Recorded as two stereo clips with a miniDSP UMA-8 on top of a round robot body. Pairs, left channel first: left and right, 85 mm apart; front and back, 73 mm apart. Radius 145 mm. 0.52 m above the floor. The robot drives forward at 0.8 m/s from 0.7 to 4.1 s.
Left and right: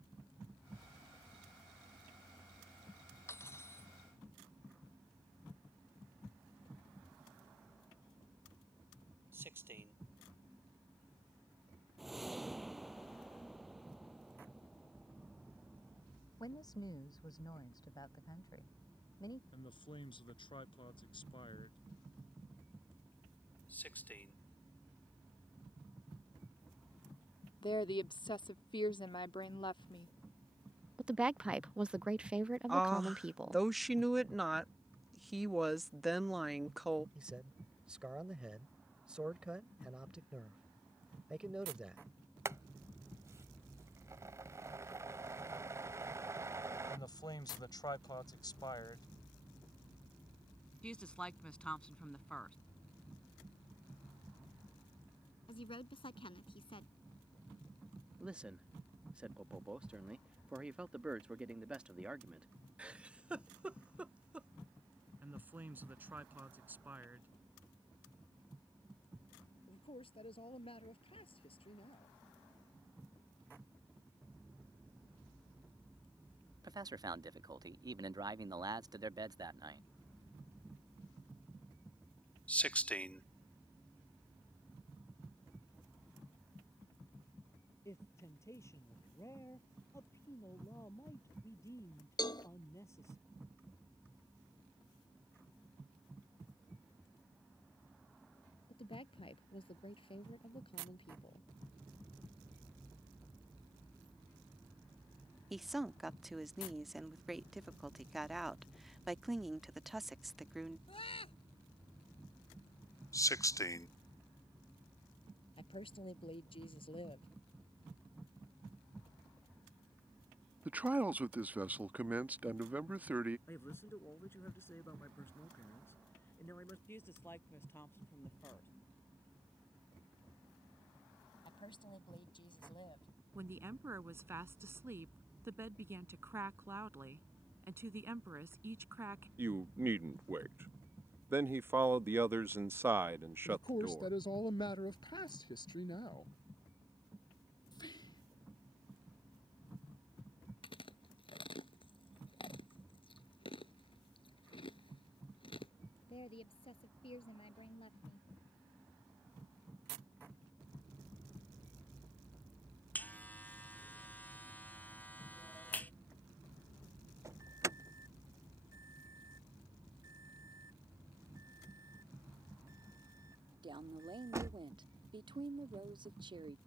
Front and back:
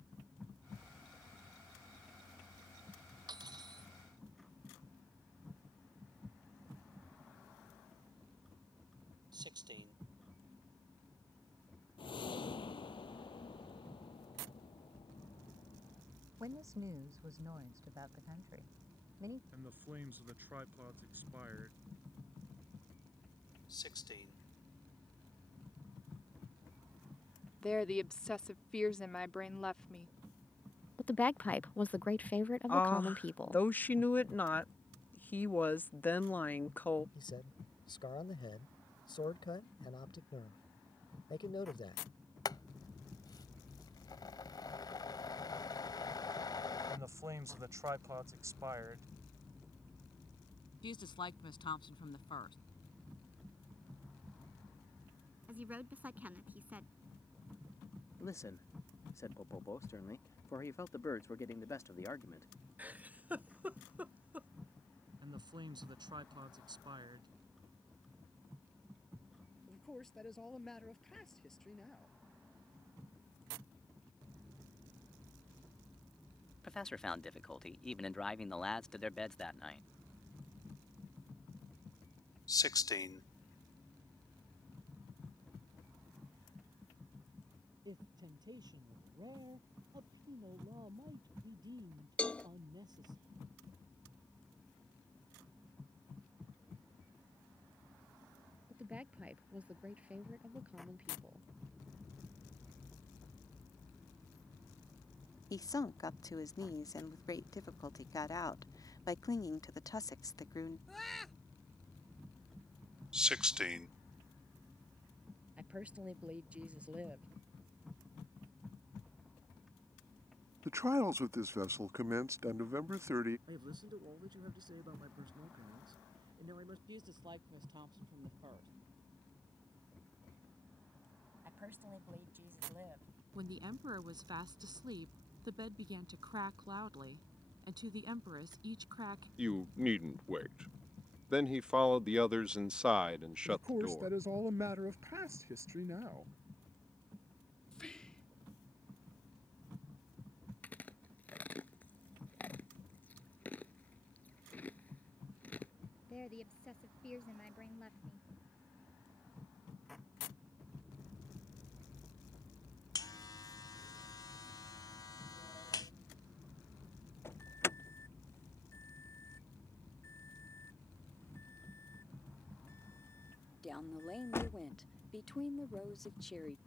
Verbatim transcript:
sixteen. When this news was noised about the country, many... And the flames of the tripods expired. sixteen. There the obsessive fears in my brain left me. But the bagpipe was the great favorite of the uh, common people. Though she knew it not, he was then lying cold. He said, scar on the head, sword cut, and optic nerve. Make a note of that. And the flames of the tripods expired. Hughes disliked Miss Thompson from the first. As he rode beside Kenneth, he said, "Listen," said Popopo sternly, for he felt the birds were getting the best of the argument. And the flames of the tripods expired. Of course, that is all a matter of past history now. Professor found difficulty even in driving the lads to their beds that night. Sixteen. If temptation were rare, a penal law might be deemed unnecessary. But the bagpipe was the great favorite of the common people. He sunk up to his knees and with great difficulty got out by clinging to the tussocks that grew. Sixteen. I personally believe Jesus lived. The trials with this vessel commenced on November thirtieth. I have listened to all that you have to say about my personal opinions, and now I must use dislike Miss Thompson from the first. I personally believe Jesus lived. When the Emperor was fast asleep, the bed began to crack loudly, and to the Empress each crack... You needn't wait. Then he followed the others inside and shut the door. Of course, that is all a matter of past history now. There, the obsessive fears in my brain left me. Down the lane they went, between the rows of cherry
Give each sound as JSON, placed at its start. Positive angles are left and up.
{"t": 3.3, "sound": "cutlery clinking", "azimuth_deg": 150}
{"t": 9.3, "sound": "a man speaking", "azimuth_deg": -155}
{"t": 12.0, "sound": "a whoosh", "azimuth_deg": 0}
{"t": 16.4, "sound": "a woman speaking", "azimuth_deg": 135}
{"t": 19.5, "sound": "a man speaking", "azimuth_deg": 115}
{"t": 23.7, "sound": "a man speaking", "azimuth_deg": 20}
{"t": 27.6, "sound": "a woman speaking", "azimuth_deg": 80}
{"t": 31.0, "sound": "a woman speaking", "azimuth_deg": -30}
{"t": 32.7, "sound": "a woman speaking", "azimuth_deg": 0}
{"t": 37.1, "sound": "a man speaking", "azimuth_deg": -10}
{"t": 42.5, "sound": "boiling", "azimuth_deg": -30}
{"t": 46.9, "sound": "a man speaking", "azimuth_deg": 130}
{"t": 50.8, "sound": "a woman speaking", "azimuth_deg": 10}
{"t": 55.5, "sound": "a woman speaking", "azimuth_deg": 110}
{"t": 58.2, "sound": "a man speaking", "azimuth_deg": -15}
{"t": 62.8, "sound": "a giggle", "azimuth_deg": -145}
{"t": 65.2, "sound": "a man speaking", "azimuth_deg": -160}
{"t": 69.7, "sound": "a man speaking", "azimuth_deg": 85}
{"t": 76.6, "sound": "a man speaking", "azimuth_deg": -80}
{"t": 82.5, "sound": "a man speaking", "azimuth_deg": 20}
{"t": 87.8, "sound": "a man speaking", "azimuth_deg": 150}
{"t": 92.2, "sound": "a cowbell", "azimuth_deg": 70}
{"t": 98.7, "sound": "a woman speaking", "azimuth_deg": 105}
{"t": 105.5, "sound": "a woman speaking", "azimuth_deg": 0}
{"t": 110.9, "sound": "a scream", "azimuth_deg": 90}
{"t": 113.1, "sound": "a man speaking", "azimuth_deg": 105}
{"t": 115.6, "sound": "a woman speaking", "azimuth_deg": 105}
{"t": 120.7, "sound": "a man speaking", "azimuth_deg": -155}
{"t": 123.5, "sound": "a man speaking", "azimuth_deg": 155}
{"t": 126.9, "sound": "a woman speaking", "azimuth_deg": 155}
{"t": 131.4, "sound": "a woman speaking", "azimuth_deg": 115}
{"t": 133.3, "sound": "a woman speaking", "azimuth_deg": -150}
{"t": 139.4, "sound": "a man speaking", "azimuth_deg": -115}
{"t": 143.4, "sound": "a man speaking", "azimuth_deg": 125}
{"t": 147.7, "sound": "whispering", "azimuth_deg": 80}
{"t": 150.6, "sound": "chewing", "azimuth_deg": 70}
{"t": 156.1, "sound": "a woman speaking", "azimuth_deg": 80}
{"t": 162.9, "sound": "a buzzer", "azimuth_deg": 25}
{"t": 167.2, "sound": "an alarm", "azimuth_deg": -45}
{"t": 173.6, "sound": "a woman speaking", "azimuth_deg": -85}